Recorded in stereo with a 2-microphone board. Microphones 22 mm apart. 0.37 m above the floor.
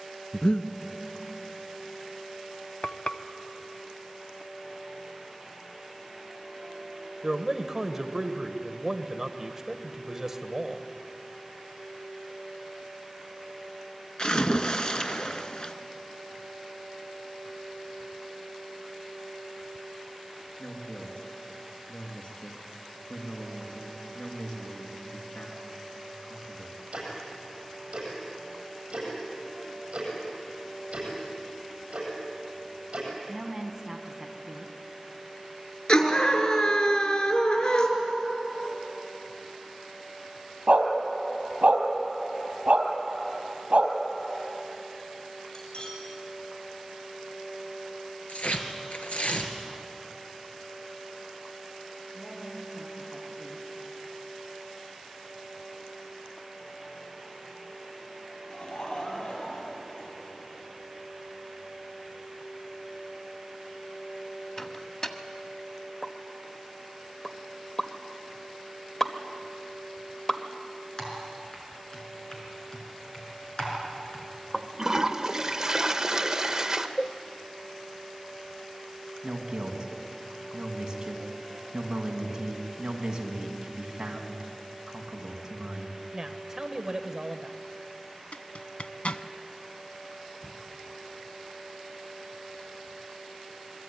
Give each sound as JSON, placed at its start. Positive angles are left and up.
{"t": 0.3, "sound": "breathing", "side_deg": 50, "distance_m": 1.6}
{"t": 2.8, "sound": "frying", "side_deg": 50, "distance_m": 0.9}
{"t": 7.2, "sound": "a man speaking", "side_deg": -15, "distance_m": 1.4}
{"t": 14.2, "sound": "a splash", "side_deg": 40, "distance_m": 1.3}
{"t": 20.6, "sound": "a man speaking", "side_deg": 60, "distance_m": 5.0}
{"t": 26.9, "sound": "ticking", "side_deg": -40, "distance_m": 9.0}
{"t": 33.3, "sound": "a woman speaking", "side_deg": -5, "distance_m": 3.0}
{"t": 35.9, "sound": "a scream", "side_deg": 50, "distance_m": 5.5}
{"t": 40.7, "sound": "a dog barking", "side_deg": -60, "distance_m": 3.5}
{"t": 45.5, "sound": "cutlery clinking", "side_deg": 40, "distance_m": 6.0}
{"t": 48.3, "sound": "tearing paper", "side_deg": 75, "distance_m": 2.5}
{"t": 52.1, "sound": "a woman speaking", "side_deg": 10, "distance_m": 7.5}
{"t": 58.5, "sound": "laughter", "side_deg": 45, "distance_m": 8.5}
{"t": 64.6, "sound": "a microwave", "side_deg": 25, "distance_m": 1.7}
{"t": 66.0, "sound": "a pop", "side_deg": 25, "distance_m": 1.4}
{"t": 71.0, "sound": "typing on a keyboard", "side_deg": 35, "distance_m": 5.5}
{"t": 74.5, "sound": "a toilet flushing", "side_deg": -25, "distance_m": 1.1}
{"t": 77.0, "sound": "a cowbell", "side_deg": 55, "distance_m": 0.6}
{"t": 79.2, "sound": "a man speaking", "side_deg": -20, "distance_m": 4.0}
{"t": 86.1, "sound": "a woman speaking", "side_deg": -20, "distance_m": 1.1}
{"t": 88.3, "sound": "a zipper", "side_deg": 65, "distance_m": 0.8}
{"t": 90.4, "sound": "a cupboard door", "side_deg": 65, "distance_m": 2.5}